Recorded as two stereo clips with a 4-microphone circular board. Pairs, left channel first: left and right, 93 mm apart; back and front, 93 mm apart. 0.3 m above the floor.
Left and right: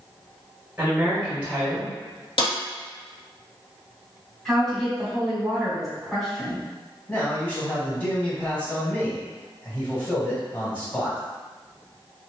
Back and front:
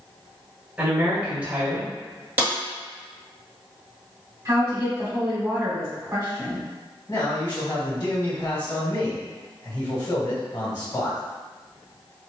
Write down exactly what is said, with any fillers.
An American title. How to get the holy water was the question. Now you shall have the doom you passed on me. And he fulfilled it on the spot.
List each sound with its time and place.
0.8 s a woman speaking: 40° right, 1.3 m
2.4 s a snare drum: 70° left, 1.0 m
4.5 s a woman speaking: 5° left, 1.8 m
7.1 s a man speaking: 150° left, 1.8 m